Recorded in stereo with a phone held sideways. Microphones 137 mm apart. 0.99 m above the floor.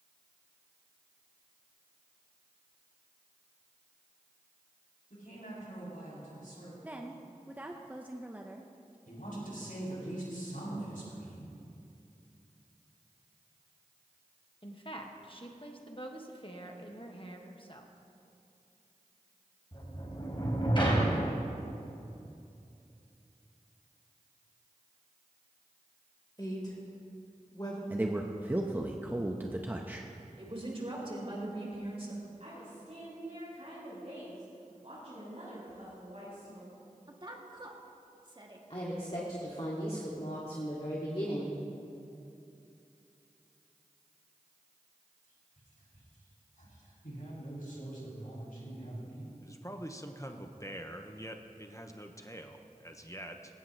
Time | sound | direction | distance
5.1 | a woman speaking | 80° left | 6.5 m
6.8 | a woman speaking | 10° right (ahead or behind) | 0.8 m
9.1 | a woman speaking | 80° left | 5.5 m
14.6 | a woman speaking | 40° left (ahead or behind) | 1.4 m
19.7 | a sliding door | 35° left (ahead or behind) | 2.5 m
26.4 | a woman speaking | 30° left (ahead or behind) | 3.5 m
27.9 | a man speaking | 15° right (ahead or behind) | 0.8 m
30.4 | a woman speaking | 45° right (ahead or behind) | 4 m
32.4 | a woman speaking | 50° right (ahead or behind) | 6.5 m
37.1 | a woman speaking | 35° right (ahead or behind) | 2 m
38.7 | a woman speaking | 40° left (ahead or behind) | 2.0 m
45.2 | whispering | 85° left | 5.5 m
47.0 | a man speaking | 85° left | 6 m
49.4 | a man speaking | 20° left (ahead or behind) | 0.9 m